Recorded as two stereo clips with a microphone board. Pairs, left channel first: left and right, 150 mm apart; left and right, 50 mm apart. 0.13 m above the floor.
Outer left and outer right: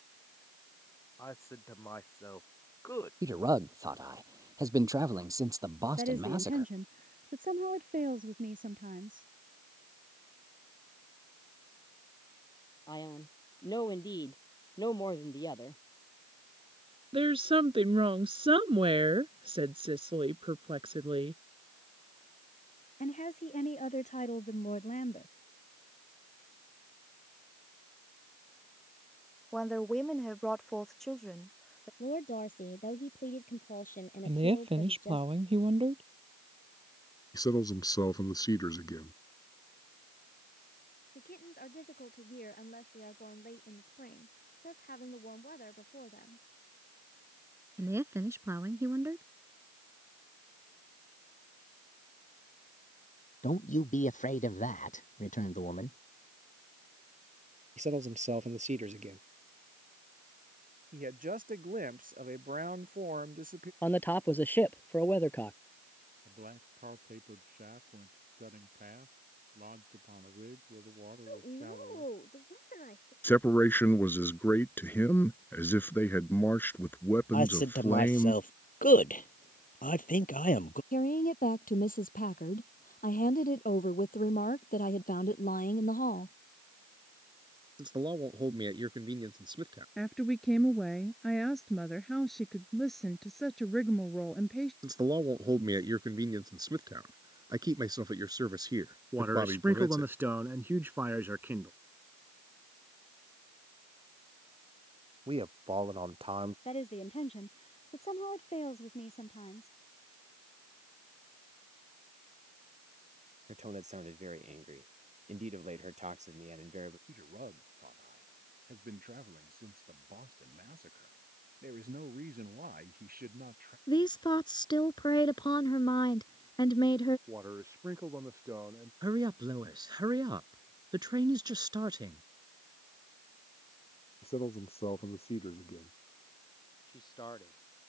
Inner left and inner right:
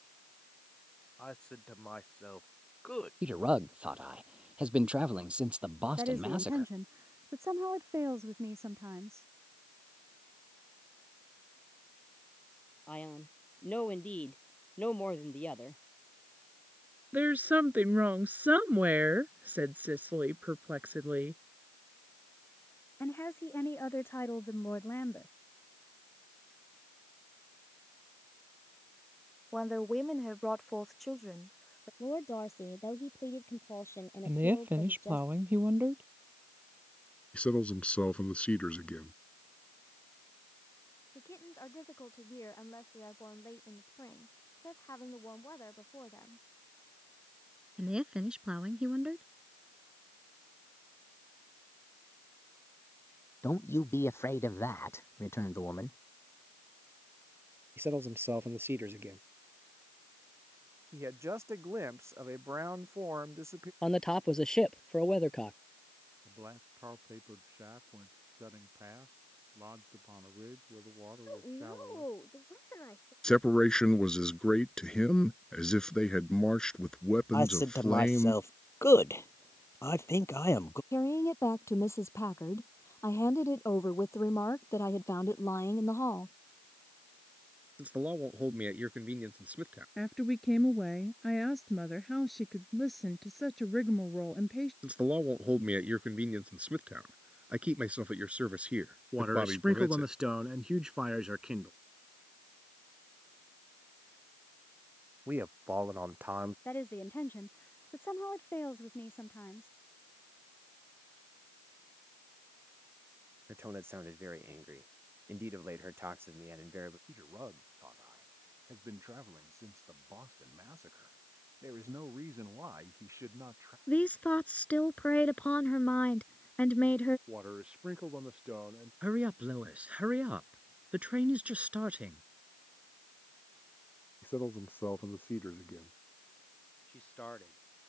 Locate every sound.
1.2 s a man speaking: 20° left (ahead or behind)
3.2 s a man speaking: 25° right (ahead or behind)
6.0 s a woman speaking: 65° right (ahead or behind)
12.9 s a man speaking: 30° left (ahead or behind)
17.1 s a woman speaking: 40° right (ahead or behind)
23.0 s a woman speaking: 55° left (ahead or behind)
29.5 s a woman speaking: centre (ahead or behind)
32.0 s a woman speaking: 70° left (ahead or behind)
34.2 s a woman speaking: 40° right (ahead or behind)
37.3 s a man speaking: 25° left (ahead or behind)
41.1 s a woman speaking: 85° left
47.8 s a woman speaking: 20° right (ahead or behind)
53.4 s a man speaking: 60° left (ahead or behind)
57.8 s a man speaking: 55° right (ahead or behind)
60.9 s a man speaking: 70° right (ahead or behind)
63.8 s a man speaking: 10° left (ahead or behind)
66.2 s a man speaking: 75° right (ahead or behind)
71.3 s a woman speaking: 65° left (ahead or behind)
73.2 s a man speaking: 15° left (ahead or behind)
77.3 s a man speaking: 65° left (ahead or behind)
80.9 s a woman speaking: 70° left (ahead or behind)
87.8 s a man speaking: 30° right (ahead or behind)
90.0 s a woman speaking: centre (ahead or behind)
94.8 s a man speaking: 25° right (ahead or behind)
99.1 s a man speaking: 15° right (ahead or behind)
105.3 s a man speaking: 40° right (ahead or behind)
106.7 s a woman speaking: 45° left (ahead or behind)
113.5 s a man speaking: 50° right (ahead or behind)
117.1 s a man speaking: 85° right
123.9 s a woman speaking: 30° left (ahead or behind)
127.3 s a man speaking: 20° right (ahead or behind)
129.0 s a woman speaking: 30° right (ahead or behind)
134.2 s a man speaking: 40° left (ahead or behind)
136.9 s a man speaking: 30° left (ahead or behind)